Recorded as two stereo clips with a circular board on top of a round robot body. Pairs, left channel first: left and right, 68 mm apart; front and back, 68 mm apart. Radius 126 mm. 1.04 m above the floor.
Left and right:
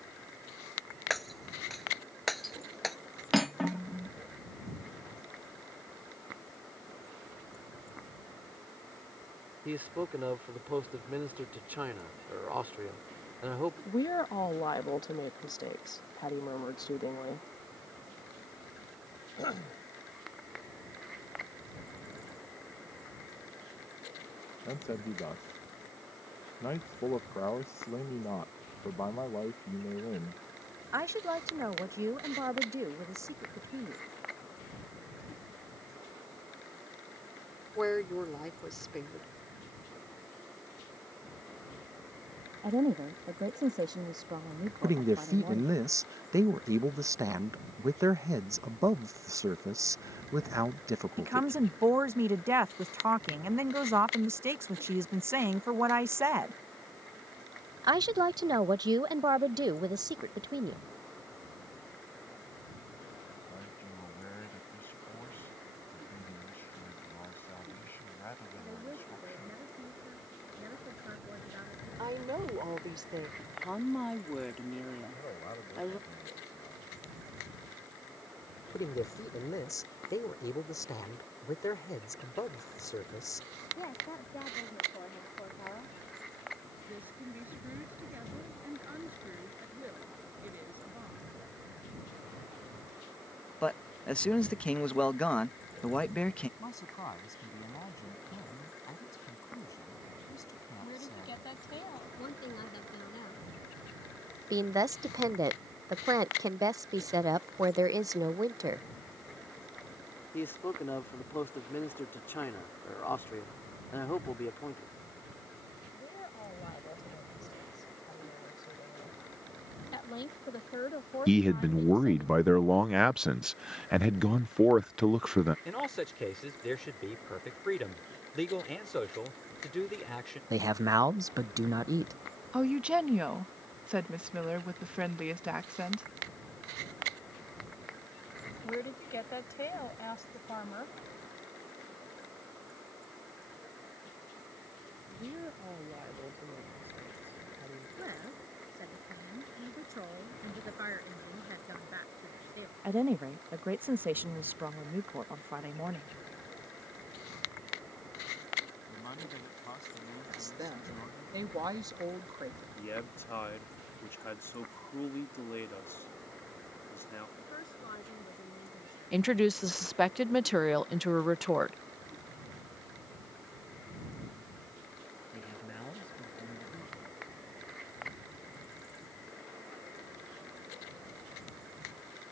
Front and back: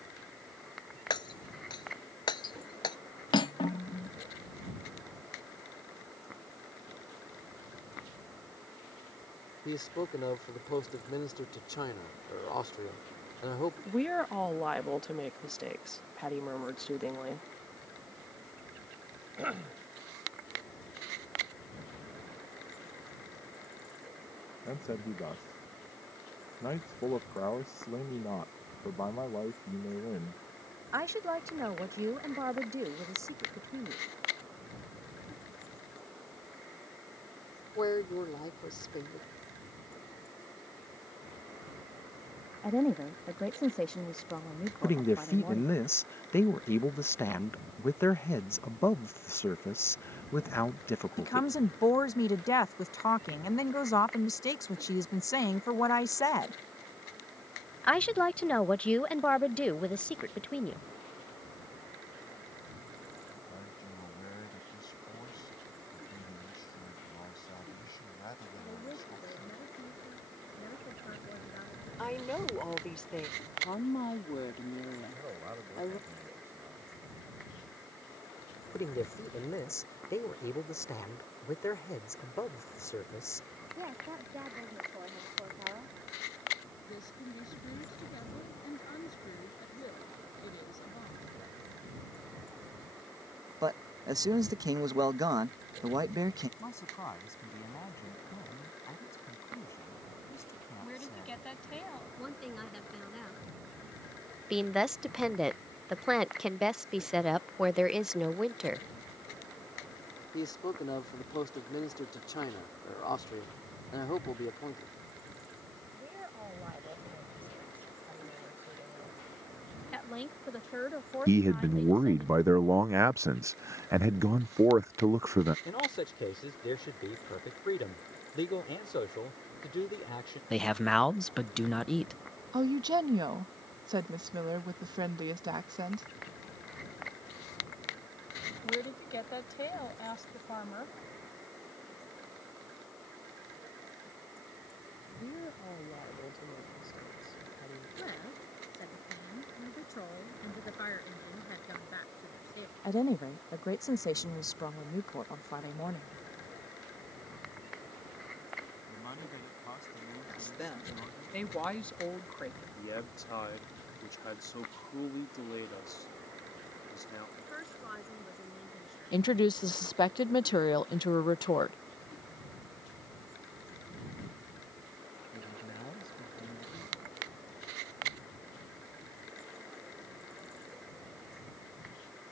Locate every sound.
1.1 s breaking glass: straight ahead
3.3 s cutlery clinking: straight ahead
9.7 s a man speaking: 25° right
13.8 s a woman speaking: 85° left
19.4 s a cough: 110° left
24.6 s a man speaking: 45° left
30.9 s a woman speaking: 135° right
37.8 s a woman speaking: 5° left
42.6 s a woman speaking: 80° right
44.8 s a man speaking: 50° right
51.2 s a woman speaking: 40° right
57.8 s a woman speaking: 75° right
63.5 s a man speaking: 30° left
68.6 s a woman speaking: 35° right
72.0 s a woman speaking: 75° right
73.4 s a woman speaking: straight ahead
75.0 s a man speaking: 125° left
78.7 s a man speaking: 50° left
83.8 s a woman speaking: 130° left
86.8 s a woman speaking: 25° right
93.6 s a man speaking: 165° left
96.6 s a man speaking: 50° left
100.8 s a woman speaking: 80° left
102.2 s a woman speaking: 90° left
104.5 s a woman speaking: 95° right
110.3 s a man speaking: 30° left
115.9 s a woman speaking: 120° left
119.9 s a woman speaking: 75° left
121.3 s a man speaking: 165° right
125.7 s a man speaking: 5° left
130.5 s a man speaking: 80° right
132.5 s a woman speaking: 165° right
138.6 s a woman speaking: 40° left
145.1 s a woman speaking: 30° right
148.0 s a woman speaking: 40° right
152.8 s a woman speaking: 30° right
158.9 s a man speaking: 50° left
160.3 s a woman speaking: 70° right
162.8 s a man speaking: 35° left
167.4 s a woman speaking: 95° left
169.1 s a woman speaking: 5° right
175.3 s a man speaking: 20° left